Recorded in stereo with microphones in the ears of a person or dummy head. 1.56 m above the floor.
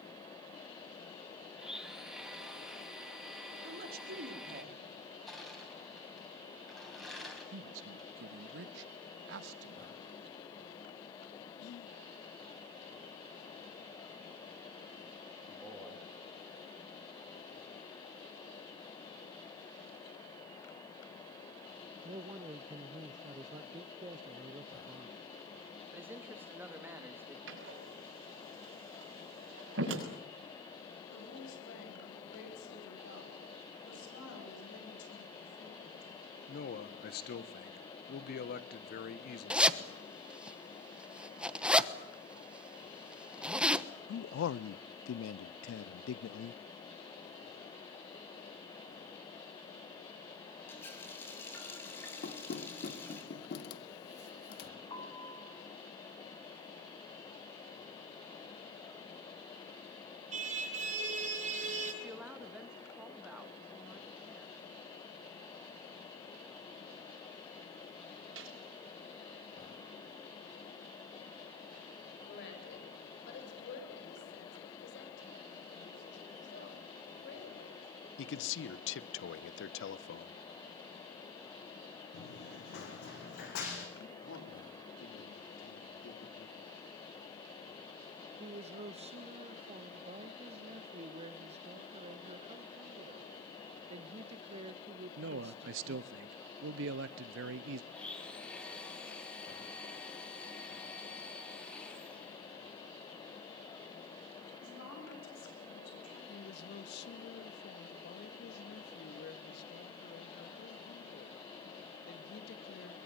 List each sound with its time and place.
1.6 s a blender: 5° right (ahead or behind), 1.3 m
3.6 s a man speaking: 55° right (ahead or behind), 5 m
5.3 s crushing: centre (ahead or behind), 3.5 m
7.5 s a woman speaking: 75° right (ahead or behind), 1.7 m
11.6 s whispering: 75° left (ahead or behind), 0.5 m
15.5 s a man speaking: 15° left (ahead or behind), 4 m
22.0 s a man speaking: 25° right (ahead or behind), 0.8 m
25.9 s a man speaking: 10° right (ahead or behind), 3 m
27.5 s a door slam: 75° right (ahead or behind), 6.5 m
31.1 s a woman speaking: 85° left, 10 m
36.5 s a man speaking: 50° left (ahead or behind), 1.2 m
39.5 s a zipper: 5° right (ahead or behind), 1.2 m
44.1 s a man speaking: 80° left, 0.6 m
50.7 s a running tap: 15° left (ahead or behind), 7.5 m
52.2 s knocking: 65° left (ahead or behind), 2.5 m
54.9 s a piano: 35° left (ahead or behind), 5 m
60.3 s a car horn: 40° right (ahead or behind), 9 m
62.0 s a woman speaking: 5° right (ahead or behind), 1.6 m
68.3 s a gunshot: 80° right, 3.5 m
72.2 s a woman speaking: 70° left (ahead or behind), 8 m
78.2 s a man speaking: 75° left (ahead or behind), 1.1 m
82.1 s running footsteps: 70° left (ahead or behind), 4 m; by 83.9 s 60° left (ahead or behind), 4.5 m
84.0 s a man speaking: 80° left, 3.5 m
88.4 s a woman speaking: 35° right (ahead or behind), 1.2 m
95.2 s a man speaking: 70° right (ahead or behind), 0.8 m
97.9 s a blender: 10° left (ahead or behind), 3.5 m
104.6 s a woman speaking: 85° left, 8 m
106.3 s a woman speaking: 60° left (ahead or behind), 1.7 m